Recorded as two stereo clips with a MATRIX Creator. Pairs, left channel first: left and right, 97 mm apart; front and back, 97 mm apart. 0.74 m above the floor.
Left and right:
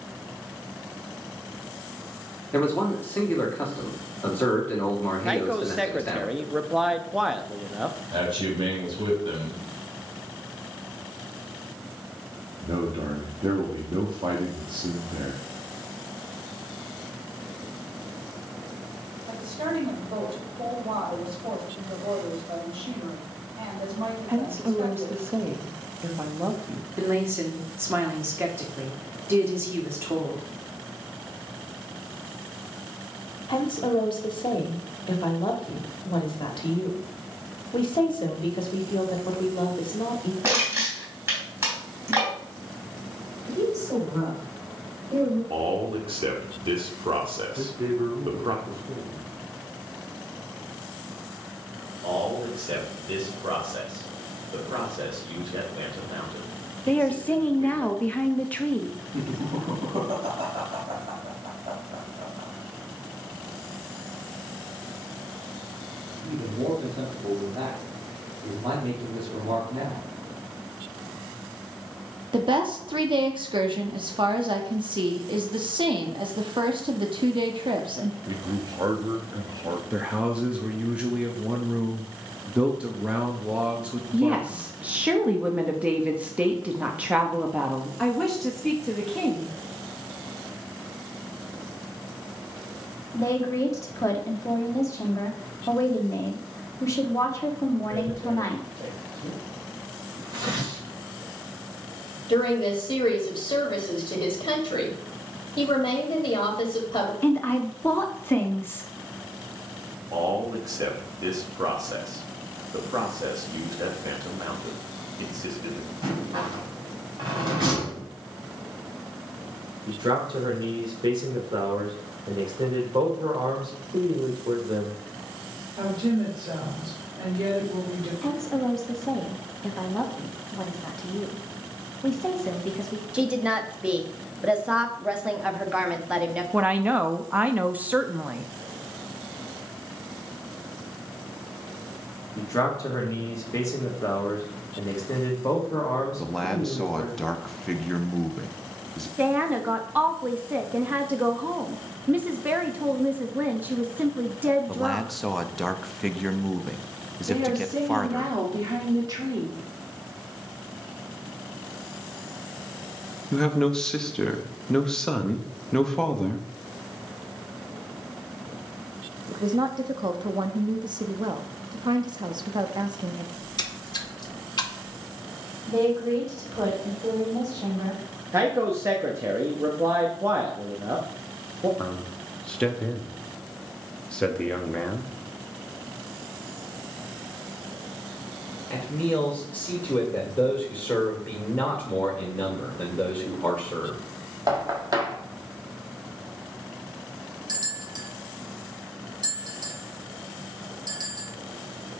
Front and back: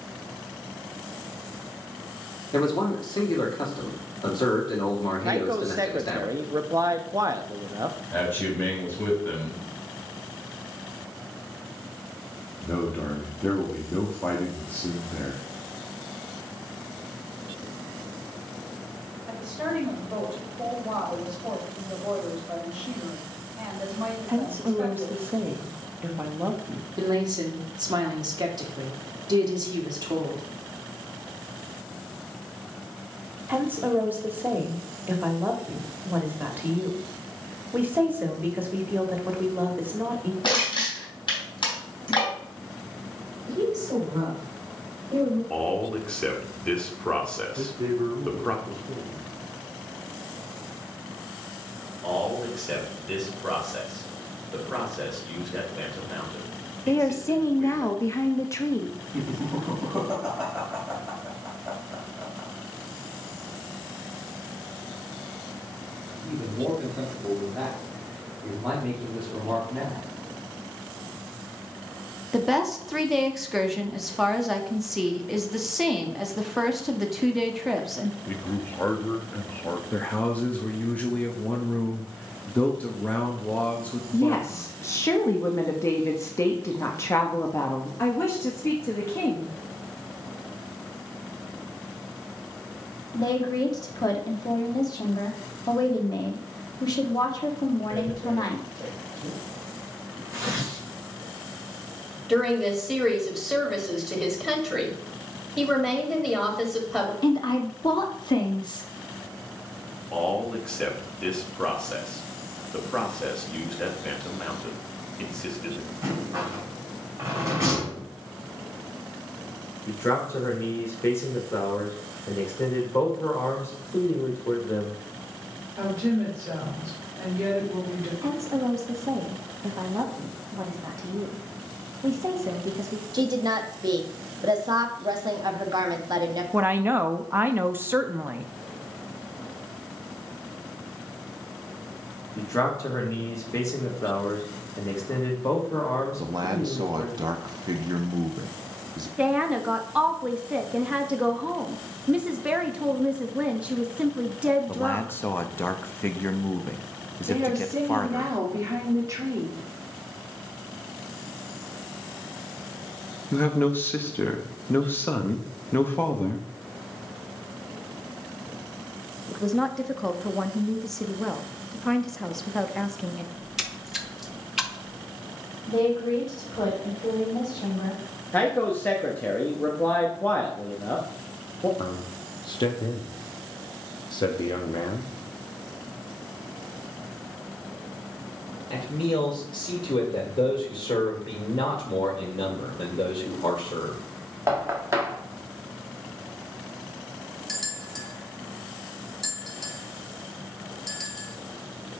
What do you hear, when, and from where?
2.5 s a man speaking: 25° left, 1.8 m
5.2 s a man speaking: 170° right, 0.6 m
8.1 s a man speaking: 65° right, 3 m
12.6 s a man speaking: 70° right, 1.0 m
19.3 s a woman speaking: 100° right, 3.5 m
24.3 s a woman speaking: 135° right, 0.9 m
27.0 s a woman speaking: 150° right, 1.6 m
33.5 s a woman speaking: 115° left, 1.3 m
40.4 s crushing: 25° right, 3 m
43.5 s a woman speaking: 135° right, 3 m
45.5 s a man speaking: 80° right, 1.4 m
47.6 s a man speaking: 140° right, 1.8 m
52.0 s a man speaking: 95° right, 3 m
56.9 s a woman speaking: 25° left, 0.7 m
59.1 s laughter: 100° right, 3.5 m
66.1 s a man speaking: 100° right, 1.7 m
72.3 s a woman speaking: 95° right, 0.8 m
78.3 s a man speaking: 65° right, 0.8 m
79.9 s a man speaking: 40° right, 0.8 m
84.1 s a woman speaking: 25° right, 0.8 m
88.0 s a woman speaking: 5° left, 1.1 m
93.1 s a woman speaking: 40° left, 1.3 m
97.9 s tearing paper: 125° right, 3 m
102.3 s a woman speaking: 85° left, 1.7 m
107.2 s a woman speaking: 25° left, 1.1 m
110.1 s a man speaking: 75° right, 1.4 m
116.0 s a rattle: 125° right, 3 m
119.9 s a man speaking: 60° right, 2 m
125.8 s a woman speaking: 120° right, 3 m
128.2 s a woman speaking: 175° left, 1.2 m
133.1 s a woman speaking: 165° right, 0.9 m
136.5 s a woman speaking: 145° right, 0.5 m
142.4 s a man speaking: 45° left, 1.6 m
146.2 s a man speaking: 175° left, 0.6 m
149.2 s a woman speaking: 125° right, 0.8 m
154.7 s a man speaking: straight ahead, 0.5 m
157.3 s a woman speaking: 130° right, 1.7 m
163.3 s a man speaking: 15° left, 0.8 m
169.3 s a woman speaking: 85° right, 0.7 m
173.3 s a splash: 95° left, 0.8 m
175.7 s a woman speaking: 35° right, 3 m
178.3 s a man speaking: 55° right, 0.8 m
181.8 s a man speaking: 10° left, 0.8 m
188.7 s a man speaking: 15° left, 1.8 m
194.5 s knocking: 125° right, 1.4 m
197.5 s a bell: 85° right, 1.4 m